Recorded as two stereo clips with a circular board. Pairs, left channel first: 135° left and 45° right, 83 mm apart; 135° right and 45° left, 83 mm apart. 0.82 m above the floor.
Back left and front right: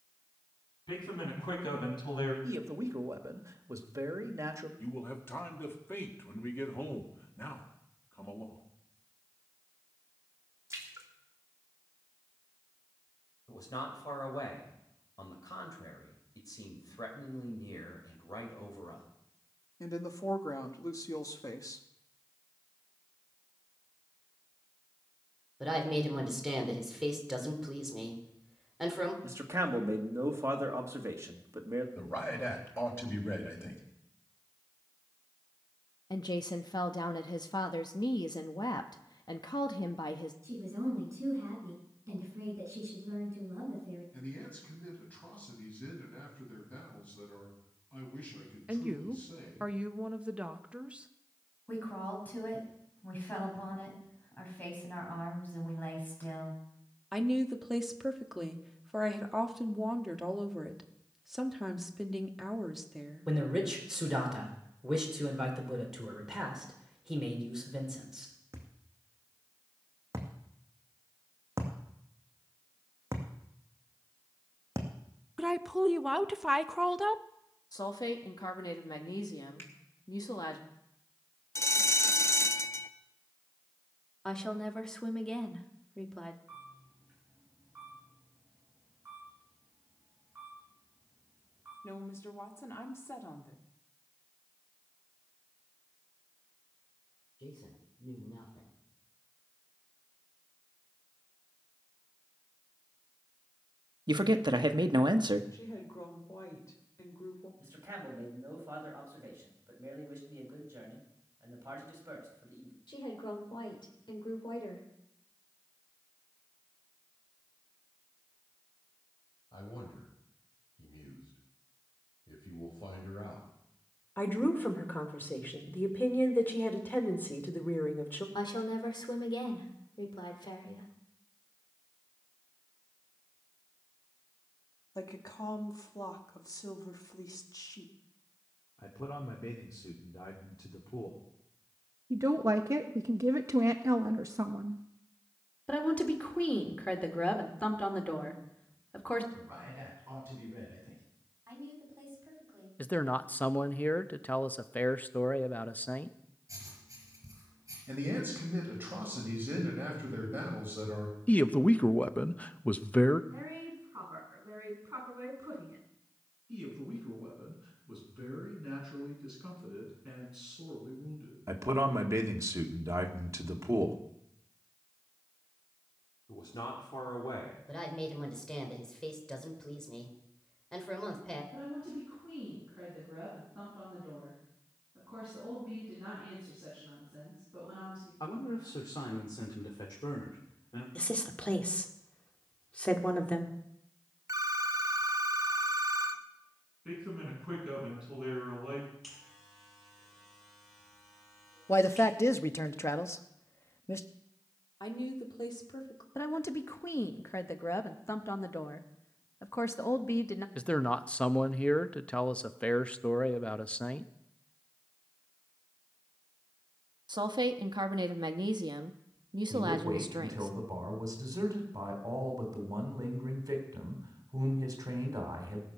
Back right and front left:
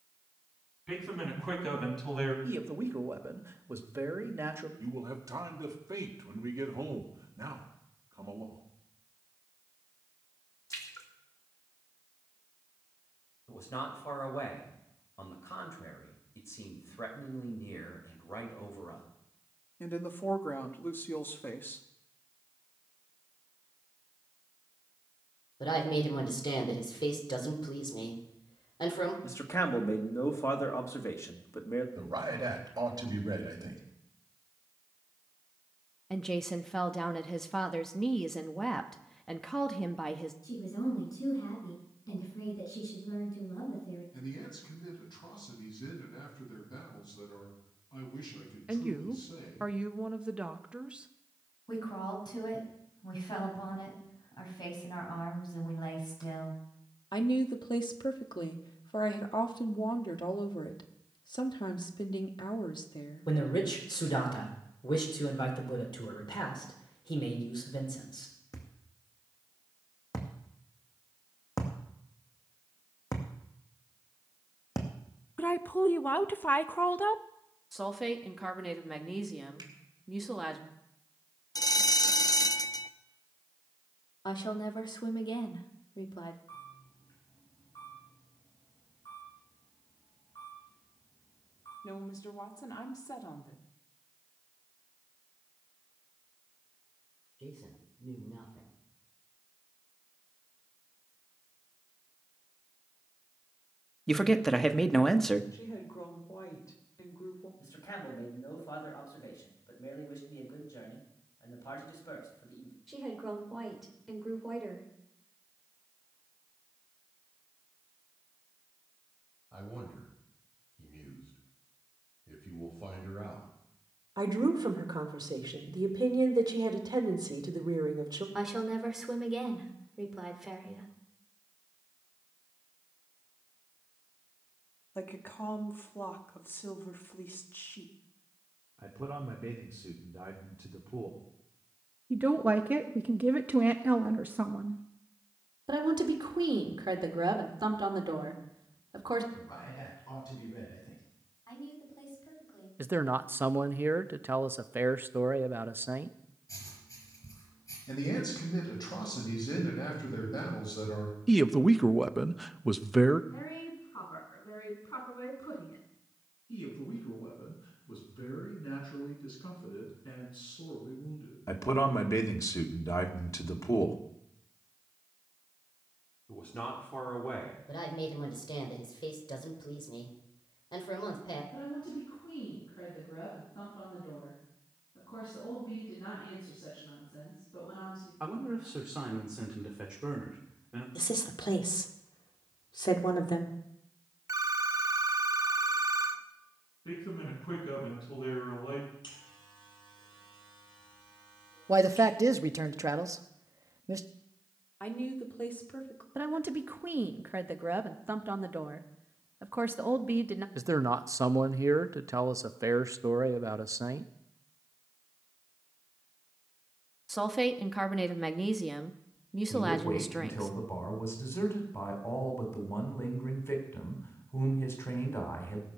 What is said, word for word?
Bake them in a quick oven until they're... He of the weaker weapon was very natural. You will have time to faint when we get home. Now, come along. It was not far away. On the contrary, it seemed threateningly near and right over us. And in the foreground, Lucille's face. But I've made him understand that his face doesn't please me. And from... Mister Campbell made no farther observation, but merely... The riot act ought to be read, I think. And Jason fell down at his father's knees and wept, and called him by his... She was only too happy, and afraid that she should learn to love the fairy. And the ants commit atrocities in and after their battles that are, I wish I could and you? Say. Are you one of the doctors? We crawled to it, we fell upon it, our face in our arms, and we lay still. I knew the place perfectly, for I had often wandered all over it, sometimes spending hours there. When the rich Sudata wished to invite the Buddha to a repast, he made use of incense. Could I pull you out if I crawled up? Sulfate and carbonate of magnesium, mucilage. I shall never swim again, replied. No, Mister Watson, I'm set on this. Jason knew nothing. You forget that I have made no answer. She had grown white and grew... Mister Campbell made no farther observation, but merely wished me a good journey, and the party dispersed for the evening. She had grown white and grew whiter. I wonder, he mused, if you will find her out. I drew from her conversation the opinion that she had a tendency to the rearing of children. I shall never swim again, replied Faria. Like a calm flock of silver-fleeced sheep. I put on my bathing suit and dived into the pool. If you don't like it, we can give it to Aunt Ellen or someone. But I want to be queen, cried the grub and thumped on the door. Of course... The riot act ought to be read, I think. I knew the place perfectly. Is there not someone here to tell us a fair story about a saint? And the ants commit atrocities in and after their battles that are... He of the weaker weapon was very... Very proper, very proper way of putting it. He of the weaker weapon was very naturally discomfited and sorely wounded. I put on my bathing suit and dived into the pool. It was not far away. But I've made him understand that his face doesn't please me. And for a month past... But I want to be queen, cried the grub and thumped on the door. Of course, the old bee did not answer such nonsense, but went on to... I wonder if Sir Simon sent him to fetch Bernard. Huh? This is the place, said one of them. Bake them in a quick oven until they are light. Why, the fact is, returned Traddles, Mister I knew the place perfectly. But I want to be queen, cried the grub and thumped on the door. Of course, the old bee did not... Is there not someone here to tell us a fair story about a saint? Sulfate and carbonate of magnesium, mucilage strength. Until the bar was deserted by all but the one lingering victim whom his trained eye had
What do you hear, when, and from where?
0.9 s a man speaking: 130° left, 6.5 m; by 2.3 s 145° left, 5 m
2.4 s a man speaking: 5° right, 1.4 m
4.8 s a man speaking: 80° left, 1.9 m
10.7 s a splash: 95° right, 2.5 m
13.5 s a man speaking: 175° left, 3.5 m
19.8 s a woman speaking: 165° left, 1.3 m
25.6 s a woman speaking: 130° right, 3 m
29.2 s a man speaking: 90° right, 1.8 m
31.9 s a man speaking: 80° left, 3.5 m
36.1 s a woman speaking: 140° left, 0.8 m
40.4 s a woman speaking: 100° right, 9 m
44.1 s a man speaking: 150° right, 6 m
48.7 s a woman speaking: 5° right, 0.8 m
51.7 s a woman speaking: 160° right, 5 m
57.1 s a woman speaking: 130° right, 1.3 m
63.3 s a man speaking: 130° right, 3 m
68.5 s a thud: 95° right, 2.5 m
75.4 s a woman speaking: 125° right, 0.5 m
77.7 s a woman speaking: 135° left, 1.6 m
79.6 s a finger snap: 75° left, 3.5 m
81.5 s a bell: 170° right, 0.6 m
84.2 s a woman speaking: 145° right, 1.4 m
86.5 s a camera shutter: 115° right, 9.5 m
91.8 s a woman speaking: 170° right, 1.9 m
97.4 s a man speaking: 140° left, 3.5 m
104.1 s a man speaking: 50° right, 1.0 m
105.5 s a woman speaking: 175° right, 3 m
107.6 s a man speaking: 105° right, 6 m
112.9 s a woman speaking: 135° left, 3 m
119.5 s a man speaking: 140° left, 4 m
124.2 s a woman speaking: 70° left, 2.5 m
128.3 s a woman speaking: 130° left, 2.5 m
134.9 s a woman speaking: 165° left, 1.7 m
138.8 s a man speaking: 100° left, 1.7 m
142.1 s a woman speaking: 15° right, 0.7 m
145.7 s a woman speaking: 65° left, 2 m
149.3 s a man speaking: 105° right, 8 m
151.5 s a woman speaking: 105° right, 6 m
152.8 s a man speaking: 85° left, 0.5 m
156.5 s writing: 90° right, 6 m
157.9 s a man speaking: 110° right, 3.5 m
161.3 s a man speaking: 135° left, 0.6 m
163.3 s a woman speaking: 100° right, 8 m
166.5 s a man speaking: 125° right, 9.5 m
171.5 s a man speaking: 90° right, 1.6 m
176.3 s a man speaking: 155° left, 2 m
177.7 s a woman speaking: 145° right, 2.5 m
181.5 s a woman speaking: 120° right, 9.5 m
188.2 s a man speaking: 125° left, 2.5 m
190.9 s a woman speaking: 150° right, 1.7 m
194.3 s a phone ringing: straight ahead, 1.0 m
196.8 s a man speaking: 125° right, 7.5 m
199.0 s a buzzer: 135° right, 4.5 m
201.7 s a man speaking: 85° left, 0.8 m
204.8 s a woman speaking: 155° left, 2.0 m
206.2 s a woman speaking: 100° left, 0.9 m
210.6 s a man speaking: 65° left, 0.6 m
217.1 s a woman speaking: 45° right, 1.0 m
219.5 s a man speaking: 85° right, 3.5 m